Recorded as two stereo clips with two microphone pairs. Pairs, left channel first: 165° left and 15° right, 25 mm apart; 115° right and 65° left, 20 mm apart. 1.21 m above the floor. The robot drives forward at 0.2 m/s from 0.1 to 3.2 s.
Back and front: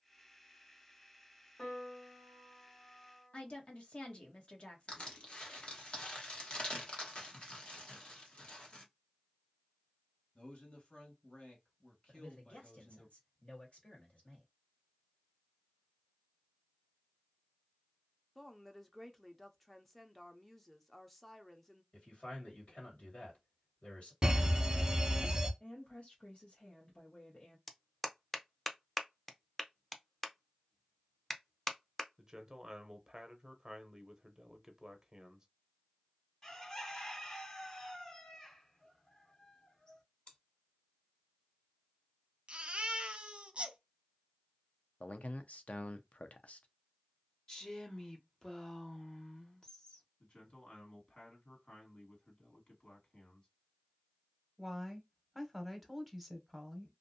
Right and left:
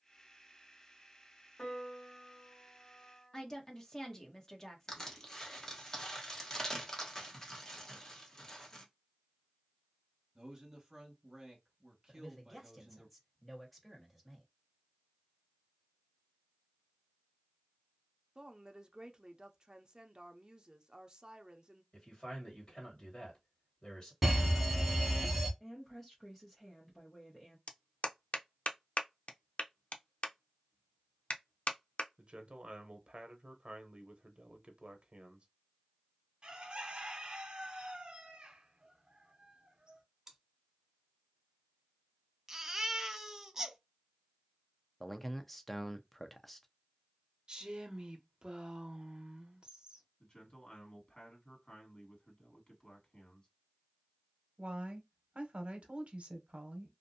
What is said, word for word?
I don't understand you, Mister Jackson. Those in the front rank were But with the killed by guest those in the incense, no experiment is made. Song that as greatly doth transcend our muses, our sirens, and If you find that you cannot do that, there is. Anne pressed Grace's hand by way of answer. The gentle animal patted her kindly with her delicate black hands. The Lincoln Stone Protest. Jimmy Bones. The gentle animal patted her kindly with her delicate black hands. Why, I thought I told you, said Polly.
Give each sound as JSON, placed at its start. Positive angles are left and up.
{"t": 1.6, "sound": "a piano", "azimuth_deg": -155, "distance_m": 1.2}
{"t": 3.3, "sound": "a woman speaking", "azimuth_deg": -175, "distance_m": 1.0}
{"t": 4.9, "sound": "crushing", "azimuth_deg": -170, "distance_m": 1.0}
{"t": 10.3, "sound": "a man speaking", "azimuth_deg": 125, "distance_m": 1.5}
{"t": 12.1, "sound": "a man speaking", "azimuth_deg": 165, "distance_m": 1.3}
{"t": 18.4, "sound": "a woman speaking", "azimuth_deg": 90, "distance_m": 0.5}
{"t": 21.9, "sound": "a man speaking", "azimuth_deg": -160, "distance_m": 1.7}
{"t": 24.2, "sound": "a fire alarm", "azimuth_deg": -20, "distance_m": 1.0}
{"t": 25.6, "sound": "a woman speaking", "azimuth_deg": 180, "distance_m": 1.0}
{"t": 27.7, "sound": "a clap", "azimuth_deg": -115, "distance_m": 0.5}
{"t": 32.2, "sound": "a man speaking", "azimuth_deg": 55, "distance_m": 0.7}
{"t": 36.4, "sound": "a bird", "azimuth_deg": 100, "distance_m": 0.7}
{"t": 40.3, "sound": "chewing", "azimuth_deg": 130, "distance_m": 1.6}
{"t": 42.5, "sound": "a baby crying", "azimuth_deg": -5, "distance_m": 0.5}
{"t": 45.0, "sound": "a man speaking", "azimuth_deg": 165, "distance_m": 0.5}
{"t": 47.5, "sound": "a woman speaking", "azimuth_deg": 110, "distance_m": 0.9}
{"t": 50.2, "sound": "a man speaking", "azimuth_deg": -160, "distance_m": 1.9}
{"t": 54.6, "sound": "a woman speaking", "azimuth_deg": 75, "distance_m": 0.8}